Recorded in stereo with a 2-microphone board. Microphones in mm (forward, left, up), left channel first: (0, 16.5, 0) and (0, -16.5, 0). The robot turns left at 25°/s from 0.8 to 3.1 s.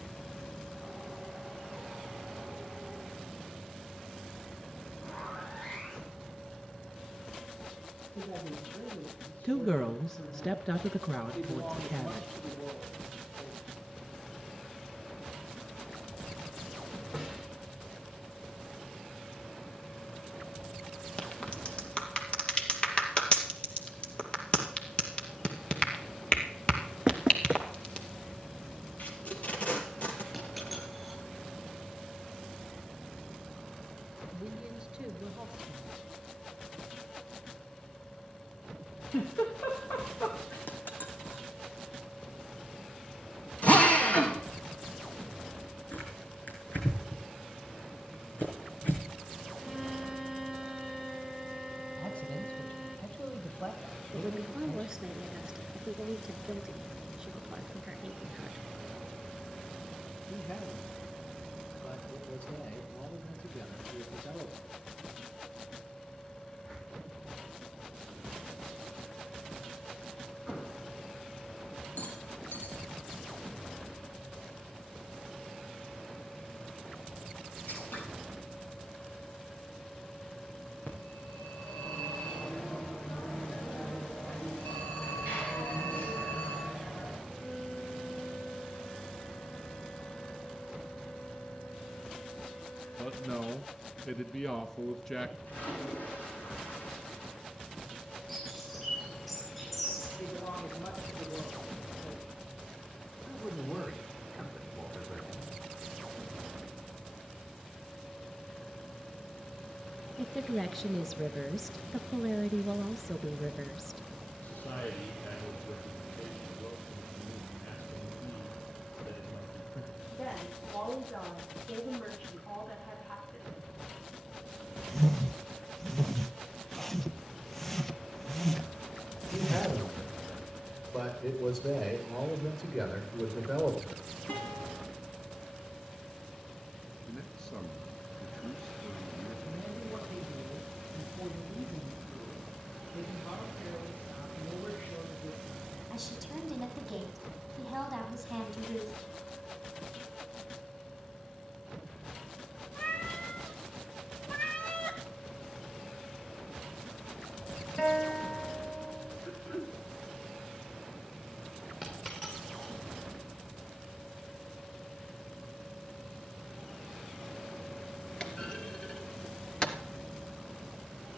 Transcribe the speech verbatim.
Two girls stepped out of the crowd towards the cabin. The Indians, too, were hostile. Accidents which perpetually deflect. It would be far worse, Lady Augusta, if we believed him guilty, she replied from her aching heart. He had them, but it was they all went together with the Delaware. But no, it'd be awful if Jack... We belong as much to the world as children. I wouldn't worry. Comfort Walter Bertram. If the direction is reversed, the polarity will also be reversed. Society, at its representation, wrote to Mister Newton asking leave that it might be printed. Then, Wally John told the merchant all that had happened. He had her, but it was they, all of them together, who had developed her. The next summer, the troops for a year... Commanding what they do, and for the reason they do it, they can voluntarily stop nowhere short of Wisconsin. As she turned in at the gate, he held out his hand to Ruth.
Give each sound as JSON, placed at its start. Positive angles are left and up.
{"t": 5.0, "sound": "a zipper", "side_deg": 30, "distance_m": 9.5}
{"t": 8.1, "sound": "a woman speaking", "side_deg": 60, "distance_m": 5.5}
{"t": 9.4, "sound": "a woman speaking", "side_deg": 15, "distance_m": 1.1}
{"t": 11.3, "sound": "a woman speaking", "side_deg": 15, "distance_m": 3.0}
{"t": 17.1, "sound": "a snare drum", "side_deg": 5, "distance_m": 3.0}
{"t": 21.2, "sound": "a crack", "side_deg": 35, "distance_m": 2.0}
{"t": 27.1, "sound": "knocking", "side_deg": -25, "distance_m": 0.8}
{"t": 29.0, "sound": "tape being pulled", "side_deg": 50, "distance_m": 3.0}
{"t": 30.3, "sound": "a dropped coin", "side_deg": 5, "distance_m": 9.5}
{"t": 34.3, "sound": "a woman speaking", "side_deg": -25, "distance_m": 1.8}
{"t": 39.1, "sound": "a giggle", "side_deg": 75, "distance_m": 5.0}
{"t": 40.7, "sound": "a dropped coin", "side_deg": 80, "distance_m": 2.0}
{"t": 43.6, "sound": "a drill", "side_deg": 50, "distance_m": 2.5}
{"t": 45.9, "sound": "tearing paper", "side_deg": 60, "distance_m": 5.5}
{"t": 49.6, "sound": "a violin", "side_deg": -5, "distance_m": 3.0}
{"t": 52.0, "sound": "a man speaking", "side_deg": 40, "distance_m": 3.5}
{"t": 54.1, "sound": "a woman speaking", "side_deg": -20, "distance_m": 1.4}
{"t": 60.3, "sound": "a man speaking", "side_deg": 40, "distance_m": 3.0}
{"t": 66.6, "sound": "a whoosh", "side_deg": 25, "distance_m": 4.0}
{"t": 70.5, "sound": "an explosion", "side_deg": 35, "distance_m": 4.0}
{"t": 72.0, "sound": "a rattle", "side_deg": 70, "distance_m": 4.0}
{"t": 77.7, "sound": "scissors", "side_deg": 85, "distance_m": 7.0}
{"t": 80.9, "sound": "a phone ringing", "side_deg": 75, "distance_m": 5.0}
{"t": 87.3, "sound": "a violin", "side_deg": 55, "distance_m": 2.5}
{"t": 93.0, "sound": "a man speaking", "side_deg": 15, "distance_m": 1.3}
{"t": 95.5, "sound": "a splash", "side_deg": 75, "distance_m": 8.0}
{"t": 98.3, "sound": "a bird", "side_deg": 5, "distance_m": 9.0}
{"t": 100.2, "sound": "a woman speaking", "side_deg": 65, "distance_m": 10.0}
{"t": 103.3, "sound": "a man speaking", "side_deg": 15, "distance_m": 5.0}
{"t": 110.2, "sound": "a woman speaking", "side_deg": 10, "distance_m": 1.1}
{"t": 114.4, "sound": "a man speaking", "side_deg": 65, "distance_m": 3.5}
{"t": 120.1, "sound": "a woman speaking", "side_deg": 35, "distance_m": 10.0}
{"t": 124.9, "sound": "a whoosh", "side_deg": 10, "distance_m": 0.6}
{"t": 129.3, "sound": "a man speaking", "side_deg": 15, "distance_m": 6.0}
{"t": 134.3, "sound": "a guitar", "side_deg": 80, "distance_m": 8.5}
{"t": 137.1, "sound": "a man speaking", "side_deg": 20, "distance_m": 1.6}
{"t": 139.4, "sound": "a man speaking", "side_deg": 75, "distance_m": 7.0}
{"t": 145.9, "sound": "a woman speaking", "side_deg": 5, "distance_m": 5.0}
{"t": 152.8, "sound": "a cat meowing", "side_deg": 45, "distance_m": 1.3}
{"t": 157.8, "sound": "a guitar", "side_deg": 40, "distance_m": 6.0}
{"t": 159.2, "sound": "throat clearing", "side_deg": 60, "distance_m": 4.0}
{"t": 161.8, "sound": "a dropped coin", "side_deg": 15, "distance_m": 5.0}
{"t": 168.2, "sound": "a clunk", "side_deg": 30, "distance_m": 1.7}